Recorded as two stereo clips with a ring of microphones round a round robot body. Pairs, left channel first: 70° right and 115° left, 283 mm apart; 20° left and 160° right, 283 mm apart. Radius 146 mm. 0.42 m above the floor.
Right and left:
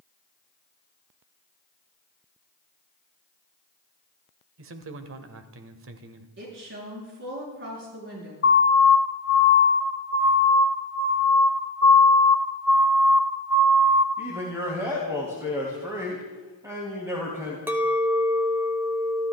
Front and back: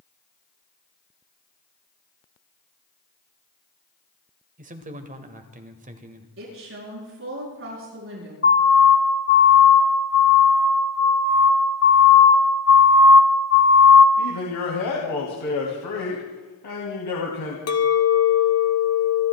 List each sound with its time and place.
4.6 s a man speaking: 145° left, 1.4 m
6.4 s a woman speaking: 160° left, 6 m
8.4 s a siren: 20° right, 4 m; by 14.1 s 45° left, 2 m
14.2 s a man speaking: 35° left, 3 m
17.7 s a clink: 30° left, 1.3 m